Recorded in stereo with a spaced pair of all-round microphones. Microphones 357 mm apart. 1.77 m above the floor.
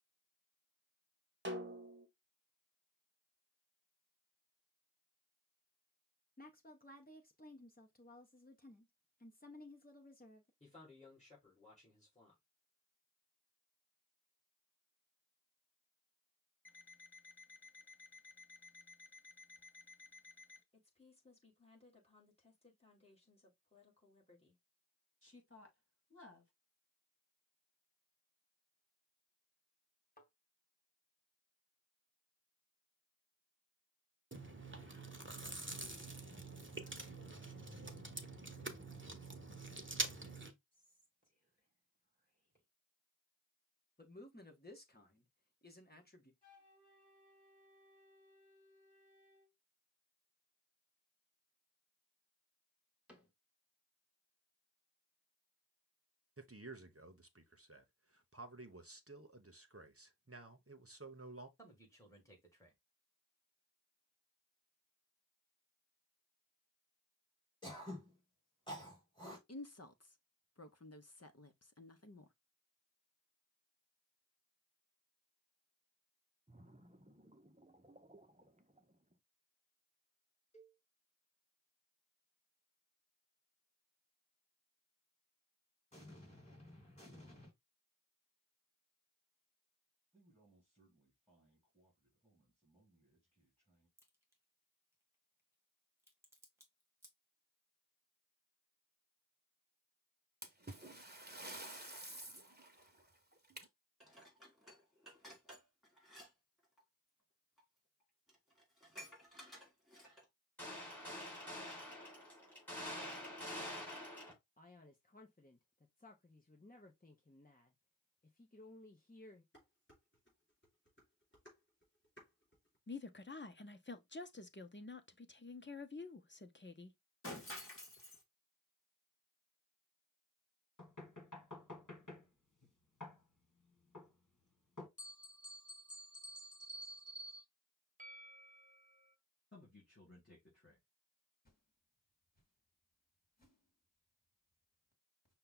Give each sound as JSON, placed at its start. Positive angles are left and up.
{"t": 1.4, "sound": "a snare drum", "side_deg": -35, "distance_m": 0.9}
{"t": 6.4, "sound": "a woman speaking", "side_deg": 25, "distance_m": 0.7}
{"t": 10.6, "sound": "a man speaking", "side_deg": 20, "distance_m": 2.5}
{"t": 16.6, "sound": "an alarm clock", "side_deg": 5, "distance_m": 1.1}
{"t": 20.7, "sound": "a woman speaking", "side_deg": 20, "distance_m": 1.7}
{"t": 25.2, "sound": "a woman speaking", "side_deg": 40, "distance_m": 2.0}
{"t": 30.2, "sound": "a thud", "side_deg": 25, "distance_m": 2.0}
{"t": 34.3, "sound": "chewing", "side_deg": -35, "distance_m": 0.7}
{"t": 40.7, "sound": "whispering", "side_deg": 25, "distance_m": 3.0}
{"t": 44.0, "sound": "a man speaking", "side_deg": 30, "distance_m": 1.2}
{"t": 46.4, "sound": "a flute", "side_deg": 5, "distance_m": 5.0}
{"t": 53.1, "sound": "a cupboard door", "side_deg": -5, "distance_m": 1.4}
{"t": 56.4, "sound": "a man speaking", "side_deg": -45, "distance_m": 0.8}
{"t": 61.6, "sound": "a man speaking", "side_deg": 10, "distance_m": 2.0}
{"t": 67.6, "sound": "throat clearing", "side_deg": 15, "distance_m": 2.5}
{"t": 69.5, "sound": "a woman speaking", "side_deg": 45, "distance_m": 0.7}
{"t": 76.5, "sound": "a splash", "side_deg": -20, "distance_m": 0.6}
{"t": 80.5, "sound": "a cowbell", "side_deg": 20, "distance_m": 0.8}
{"t": 85.9, "sound": "an explosion", "side_deg": 20, "distance_m": 2.5}
{"t": 90.1, "sound": "a man speaking", "side_deg": 5, "distance_m": 2.5}
{"t": 94.0, "sound": "a crack", "side_deg": -10, "distance_m": 1.4}
{"t": 100.4, "sound": "a splash", "side_deg": -30, "distance_m": 0.7}
{"t": 104.0, "sound": "dishes clattering", "side_deg": 0, "distance_m": 2.5}
{"t": 110.6, "sound": "a gunshot", "side_deg": 5, "distance_m": 3.0}
{"t": 114.6, "sound": "a man speaking", "side_deg": 25, "distance_m": 0.7}
{"t": 119.5, "sound": "dishes clattering", "side_deg": 35, "distance_m": 3.0}
{"t": 122.9, "sound": "a woman speaking", "side_deg": 35, "distance_m": 0.6}
{"t": 127.2, "sound": "breaking glass", "side_deg": 40, "distance_m": 1.3}
{"t": 130.8, "sound": "knocking", "side_deg": 60, "distance_m": 1.5}
{"t": 135.0, "sound": "a bell", "side_deg": 25, "distance_m": 1.7}
{"t": 138.0, "sound": "a bell", "side_deg": -25, "distance_m": 0.6}
{"t": 139.5, "sound": "a man speaking", "side_deg": 35, "distance_m": 3.0}
{"t": 141.4, "sound": "a whoosh", "side_deg": 25, "distance_m": 1.7}